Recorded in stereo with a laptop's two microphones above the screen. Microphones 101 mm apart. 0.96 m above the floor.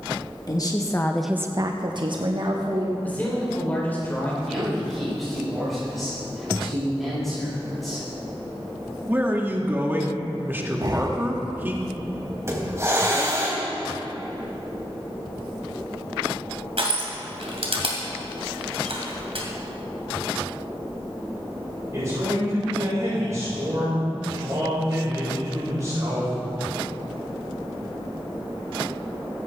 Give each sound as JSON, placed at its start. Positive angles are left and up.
{"t": 0.5, "sound": "a woman speaking", "side_deg": 40, "distance_m": 1.4}
{"t": 3.0, "sound": "a man speaking", "side_deg": 15, "distance_m": 3.5}
{"t": 4.5, "sound": "a man speaking", "side_deg": 0, "distance_m": 5.0}
{"t": 9.1, "sound": "a man speaking", "side_deg": -20, "distance_m": 2.0}
{"t": 10.8, "sound": "breathing", "side_deg": -40, "distance_m": 1.7}
{"t": 12.5, "sound": "a hiss", "side_deg": -25, "distance_m": 3.5}
{"t": 16.8, "sound": "crushing", "side_deg": -70, "distance_m": 2.5}
{"t": 21.9, "sound": "a man speaking", "side_deg": -30, "distance_m": 5.0}